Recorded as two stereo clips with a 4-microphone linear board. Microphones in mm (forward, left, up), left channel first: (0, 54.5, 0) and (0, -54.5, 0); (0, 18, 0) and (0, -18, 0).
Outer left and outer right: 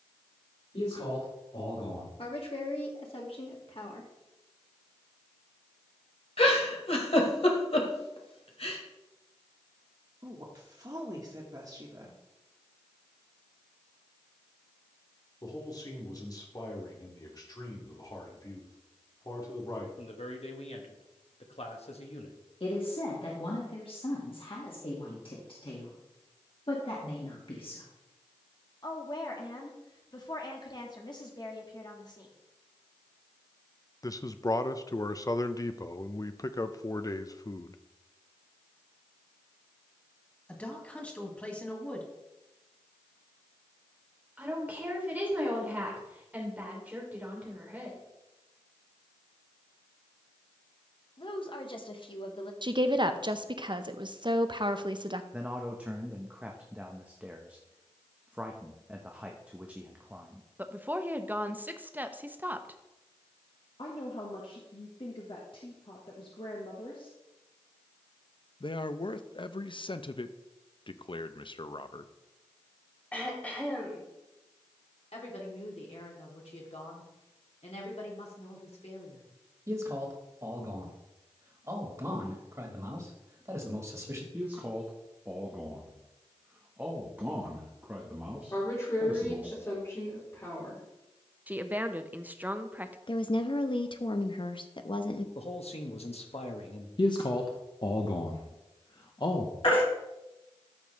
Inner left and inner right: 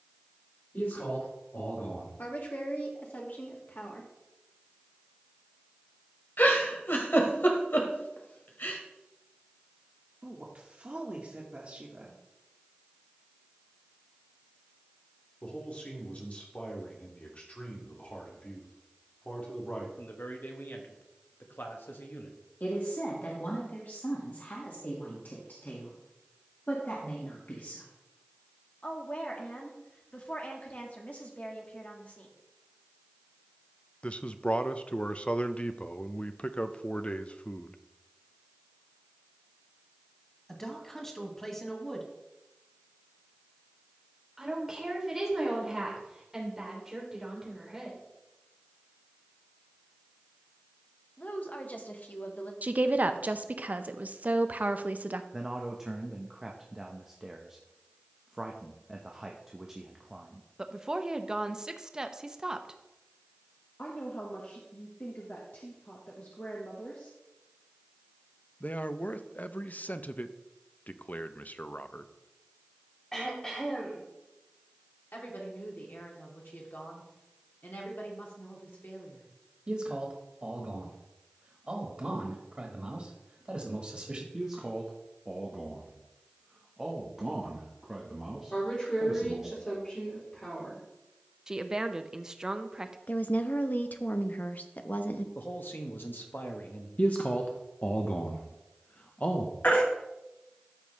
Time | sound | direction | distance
0.7 | a man speaking | 70° left (ahead or behind) | 5 m
2.2 | a woman speaking | 60° left (ahead or behind) | 1.9 m
6.4 | a giggle | 65° left (ahead or behind) | 1.4 m
10.2 | a woman speaking | 35° right (ahead or behind) | 1.3 m
15.4 | a man speaking | 35° left (ahead or behind) | 2 m
20.0 | a man speaking | 70° left (ahead or behind) | 1.3 m
22.6 | a woman speaking | 55° left (ahead or behind) | 1.6 m
28.8 | a woman speaking | 40° left (ahead or behind) | 1.7 m
34.0 | a man speaking | 35° left (ahead or behind) | 0.5 m
40.5 | a man speaking | 10° left (ahead or behind) | 1.8 m
44.4 | a woman speaking | 15° right (ahead or behind) | 3 m
51.2 | a woman speaking | 50° left (ahead or behind) | 1.2 m
52.6 | a woman speaking | 45° right (ahead or behind) | 0.6 m
55.3 | a man speaking | 10° right (ahead or behind) | 0.8 m
60.6 | a woman speaking | 15° right (ahead or behind) | 0.7 m
63.8 | a woman speaking | 50° left (ahead or behind) | 1.2 m
68.6 | a man speaking | 50° left (ahead or behind) | 0.5 m
73.1 | throat clearing | 15° left (ahead or behind) | 3 m
75.1 | a woman speaking | 80° left | 2.5 m
79.7 | a man speaking | 30° right (ahead or behind) | 1.4 m
84.3 | a man speaking | 15° right (ahead or behind) | 1.1 m
88.5 | a woman speaking | 30° left (ahead or behind) | 3.5 m
91.5 | a woman speaking | 15° right (ahead or behind) | 0.6 m
93.1 | a woman speaking | 50° left (ahead or behind) | 0.8 m
95.3 | a man speaking | 70° left (ahead or behind) | 1.4 m
97.0 | a man speaking | 45° left (ahead or behind) | 0.7 m
99.6 | a baby crying | 55° left (ahead or behind) | 1.7 m